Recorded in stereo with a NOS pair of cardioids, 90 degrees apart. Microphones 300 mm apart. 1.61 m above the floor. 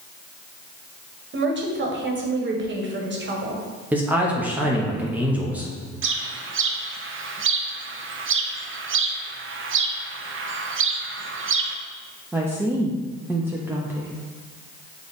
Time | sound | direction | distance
1.3 | a woman speaking | 40° right | 1.2 m
3.9 | a man speaking | 5° right | 0.8 m
6.0 | a bird | 45° right | 0.6 m
12.3 | a woman speaking | 5° right | 0.6 m